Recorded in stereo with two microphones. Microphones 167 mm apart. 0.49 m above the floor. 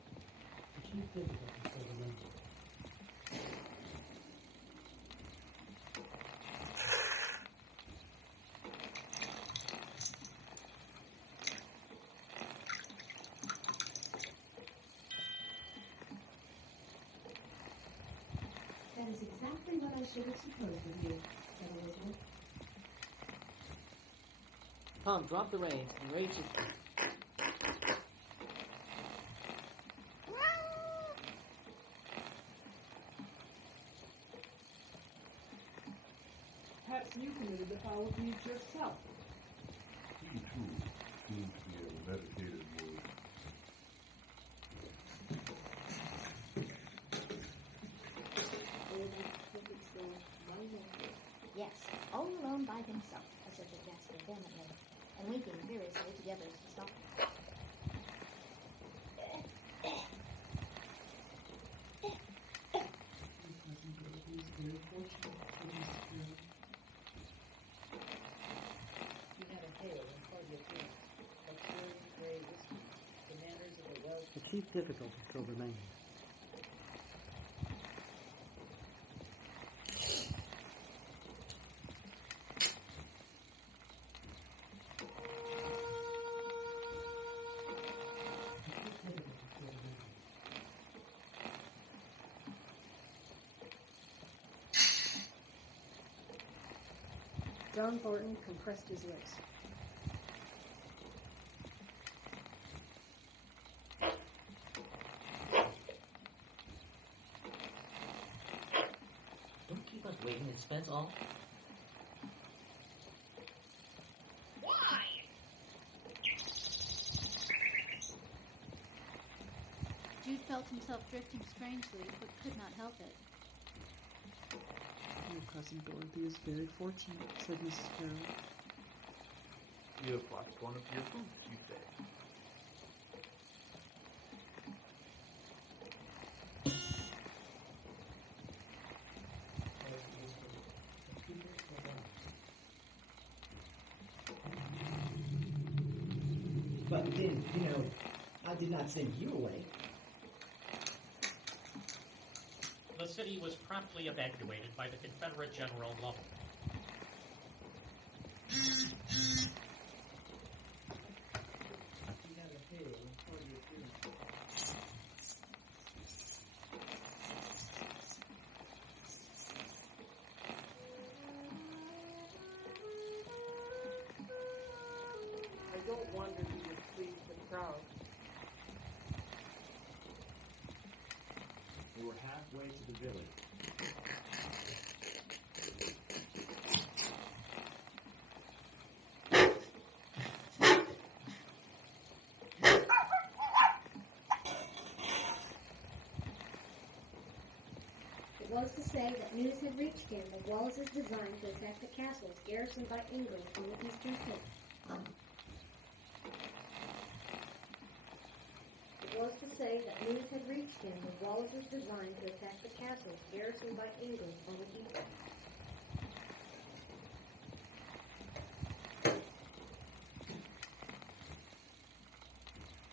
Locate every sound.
0.8 s a man speaking: 35° right (ahead or behind), 2.5 m
3.3 s a gunshot: 60° left (ahead or behind), 4 m
6.7 s crushing: 15° right (ahead or behind), 0.8 m
8.9 s dripping: 85° left, 0.5 m
15.1 s a chime: 45° right (ahead or behind), 1.0 m
18.9 s a woman speaking: 75° left (ahead or behind), 4.5 m
25.1 s a man speaking: 30° right (ahead or behind), 1.1 m
26.5 s a clap: 50° right (ahead or behind), 1.5 m
30.3 s a cat meowing: 20° left (ahead or behind), 0.6 m
36.8 s a woman speaking: 40° right (ahead or behind), 1.7 m
40.2 s a man speaking: 10° left (ahead or behind), 2.5 m
44.8 s footsteps: 65° left (ahead or behind), 1.4 m; by 48.7 s 80° left, 3.5 m
48.9 s a woman speaking: 60° left (ahead or behind), 6 m
51.5 s a woman speaking: 5° left (ahead or behind), 1.3 m
55.9 s a zipper: 60° left (ahead or behind), 0.7 m
59.2 s a cough: 35° left (ahead or behind), 1.3 m
63.4 s a woman speaking: 50° right (ahead or behind), 4 m
69.4 s a man speaking: 50° right (ahead or behind), 1.6 m
74.3 s a man speaking: 10° left (ahead or behind), 0.7 m
79.8 s tape being pulled: 55° right (ahead or behind), 1.5 m
85.1 s a violin: 25° right (ahead or behind), 1.6 m
88.7 s a man speaking: 50° left (ahead or behind), 6 m
94.7 s breaking glass: 70° right (ahead or behind), 1.9 m
97.7 s a woman speaking: 20° left (ahead or behind), 1.2 m
104.0 s a zipper: 50° right (ahead or behind), 1.3 m
109.7 s a man speaking: 30° right (ahead or behind), 1.7 m
114.6 s a shout: 50° right (ahead or behind), 1.8 m
116.2 s a bird: 40° right (ahead or behind), 2.5 m
120.2 s a woman speaking: centre (ahead or behind), 0.9 m
125.3 s a woman speaking: 20° right (ahead or behind), 0.8 m
130.0 s a man speaking: 10° left (ahead or behind), 1.3 m
136.7 s a guitar: 30° left (ahead or behind), 3 m
139.8 s a man speaking: 60° left (ahead or behind), 6 m
144.4 s breathing: 70° left (ahead or behind), 3.5 m
146.9 s a man speaking: 40° right (ahead or behind), 2.5 m
150.4 s a crack: 70° right (ahead or behind), 2.5 m
153.0 s a man speaking: 5° left (ahead or behind), 2.5 m
158.5 s a phone buzzing: 85° left, 5.5 m
160.9 s running footsteps: 10° right (ahead or behind), 1.1 m; by 162.1 s 5° right (ahead or behind), 2 m
162.2 s a man speaking: 45° left (ahead or behind), 5 m
164.5 s keys jangling: 80° left, 4 m
170.7 s a flute: 35° right (ahead or behind), 4 m
175.7 s a woman speaking: 15° right (ahead or behind), 1.7 m
181.9 s a man speaking: 45° right (ahead or behind), 4 m
183.4 s tearing paper: 60° left (ahead or behind), 0.8 m
186.7 s scissors: 50° left (ahead or behind), 2 m
189.3 s a dog barking: 5° right (ahead or behind), 1.5 m
192.9 s a dog barking: 20° right (ahead or behind), 0.7 m
194.4 s dishes clattering: 40° right (ahead or behind), 0.6 m
198.4 s a woman speaking: 55° left (ahead or behind), 5.5 m
204.8 s writing: centre (ahead or behind), 2.5 m
209.0 s a woman speaking: 50° left (ahead or behind), 1.6 m
214.9 s a microwave: 65° left (ahead or behind), 1.7 m
220.3 s a microwave: 50° left (ahead or behind), 6 m